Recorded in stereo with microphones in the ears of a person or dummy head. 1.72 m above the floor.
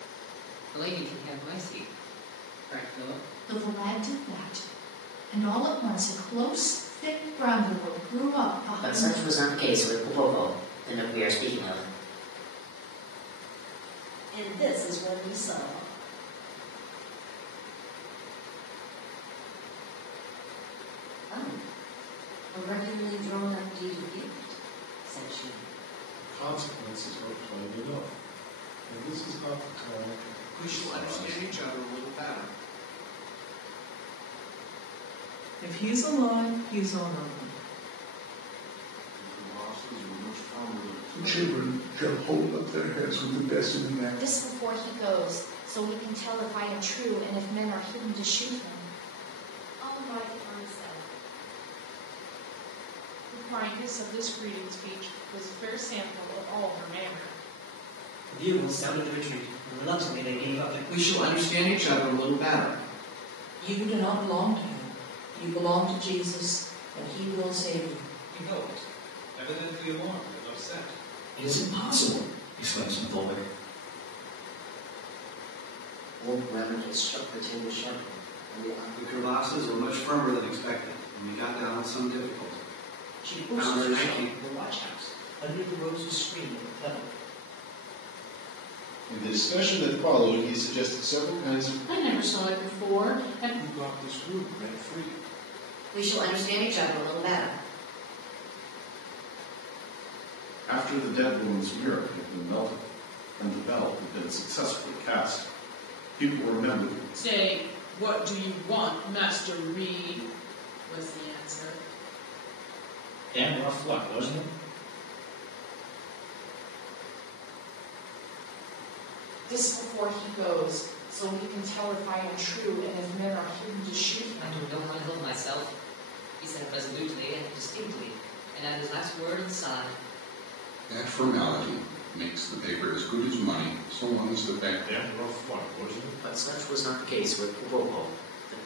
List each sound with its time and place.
0.7 s a man speaking: 65° left (ahead or behind), 0.6 m; by 3.2 s 45° left (ahead or behind), 1.8 m
3.5 s a woman speaking: 60° left (ahead or behind), 2.0 m
8.8 s a man speaking: 30° left (ahead or behind), 1.6 m
14.3 s a woman speaking: 55° left (ahead or behind), 1.6 m
21.3 s a woman speaking: 25° left (ahead or behind), 1.1 m
26.2 s a man speaking: 70° left (ahead or behind), 1.0 m
30.6 s a woman speaking: 75° left (ahead or behind), 0.6 m
35.6 s a woman speaking: 65° left (ahead or behind), 0.7 m
39.2 s a man speaking: 55° left (ahead or behind), 1.7 m
41.1 s a man speaking: 15° right (ahead or behind), 1.0 m
44.2 s a woman speaking: 55° right (ahead or behind), 0.6 m
49.8 s a woman speaking: 25° left (ahead or behind), 1.2 m
53.3 s a woman speaking: 65° right (ahead or behind), 0.7 m
58.3 s a man speaking: 35° left (ahead or behind), 1.4 m
60.9 s a woman speaking: 50° left (ahead or behind), 0.7 m
63.6 s a woman speaking: 45° left (ahead or behind), 1.7 m
68.3 s a man speaking: 50° left (ahead or behind), 1.6 m
71.4 s a man speaking: 55° left (ahead or behind), 1.1 m
76.2 s a man speaking: 20° left (ahead or behind), 1.8 m
79.0 s a man speaking: 65° left (ahead or behind), 1.1 m
83.2 s a man speaking: 5° left (ahead or behind), 1.6 m
89.1 s a man speaking: 45° left (ahead or behind), 0.7 m
91.9 s a woman speaking: 30° left (ahead or behind), 0.8 m
93.6 s a woman speaking: 5° left (ahead or behind), 1.5 m
95.9 s a woman speaking: 50° right (ahead or behind), 0.8 m
100.7 s a man speaking: 50° left (ahead or behind), 0.9 m
107.2 s a woman speaking: 60° left (ahead or behind), 0.8 m
113.3 s a man speaking: 50° left (ahead or behind), 1.5 m
119.5 s a woman speaking: 65° right (ahead or behind), 0.9 m
124.4 s a man speaking: 60° left (ahead or behind), 1.5 m
130.9 s a man speaking: 55° right (ahead or behind), 0.6 m
134.9 s a man speaking: 15° right (ahead or behind), 0.8 m
136.2 s a man speaking: 75° left (ahead or behind), 0.8 m